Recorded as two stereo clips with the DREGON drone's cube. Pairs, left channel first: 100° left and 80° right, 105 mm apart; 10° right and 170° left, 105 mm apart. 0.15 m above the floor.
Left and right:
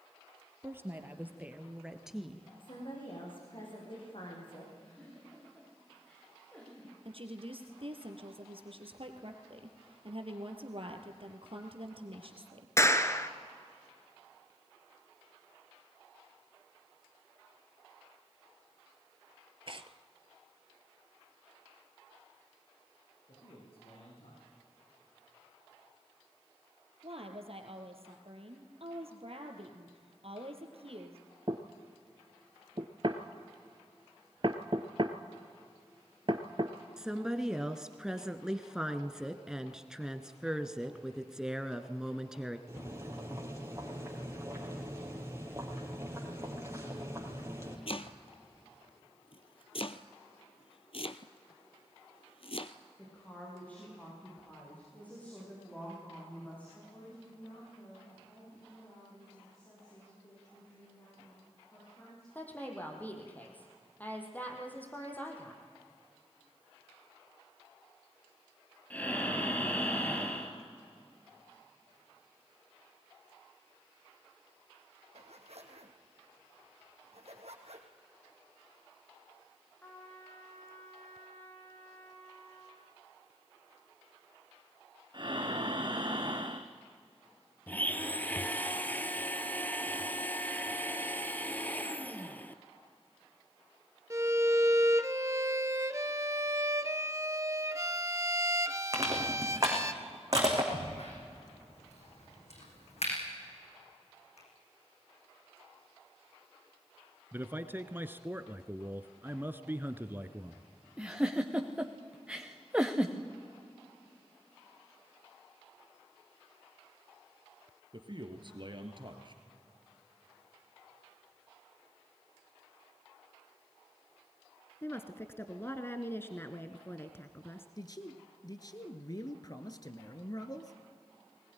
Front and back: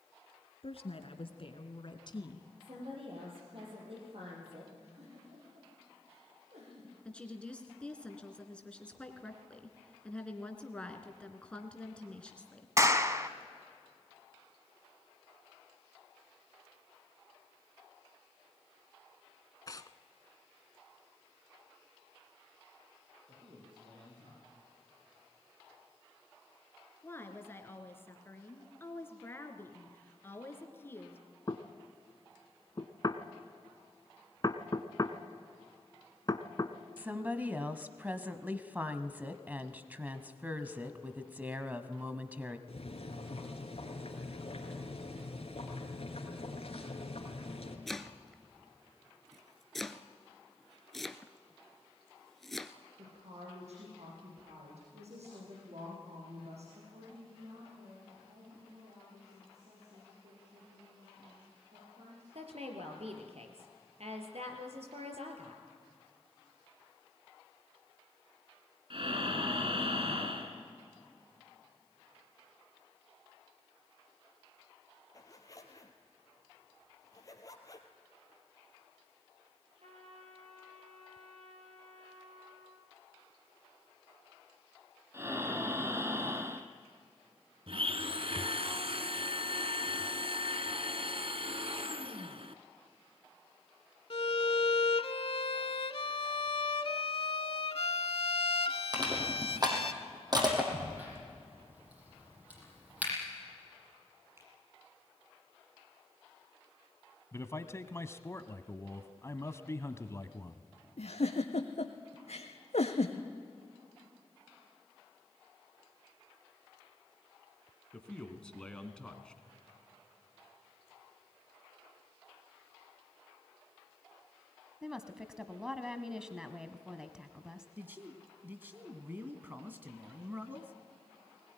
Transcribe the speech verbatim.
First night I was there, we were at tea. Somebody else presently finds it. And she deduced the essentials of his wishes quite correctly, and having once arrived at them, clung to them tenaciously. Why was I always suffering, always browbeaten, always accused? Somebody else presently finds it and transfers it with its air of momentary... The car which she occupied was a sort of long omnibus. Such may well be the case, as that was as far as I got. But if I take my sport like a wolf, I must be hunted like one. The fields lay untouched. They must have fixed up a lot of ammunition that way before they tackled us. Did she, did she really promise to marry him, Ruggles?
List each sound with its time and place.
0.6 s a woman speaking: 15° right, 2.5 m; by 2.5 s 15° left, 1.7 m
2.6 s a woman speaking: 140° left, 6 m
4.7 s a giggle: straight behind, 10 m
7.0 s a woman speaking: 90° right, 3 m
12.8 s a clap: 135° left, 1.1 m
19.7 s tearing paper: 60° right, 0.9 m
23.3 s a man speaking: 130° left, 7 m
27.0 s a woman speaking: 75° right, 3 m
31.5 s knocking: 60° right, 1.2 m
37.0 s a woman speaking: 150° right, 1.1 m
42.7 s boiling: 20° right, 3.5 m
47.9 s chopping: 75° left, 1.0 m
53.0 s a woman speaking: straight behind, 7.5 m
56.9 s a woman speaking: 165° left, 9.5 m
62.4 s a woman speaking: 175° left, 4.5 m
68.9 s breathing: 175° left, 2.5 m
75.1 s a zipper: 65° right, 3 m
79.8 s a trumpet: 170° left, 3.5 m
85.1 s breathing: 125° right, 1.4 m
87.7 s a blender: 170° left, 1.2 m
94.1 s a violin: 25° right, 0.8 m
98.9 s crushing: 140° right, 5 m
100.7 s a crack: 95° left, 8 m
104.4 s a finger snap: 105° left, 4.5 m
107.3 s a man speaking: 35° right, 1.1 m
111.0 s a giggle: straight ahead, 2 m
117.9 s a man speaking: 90° right, 2.5 m
124.8 s a woman speaking: 95° left, 1.0 m
127.8 s a man speaking: 110° left, 1.5 m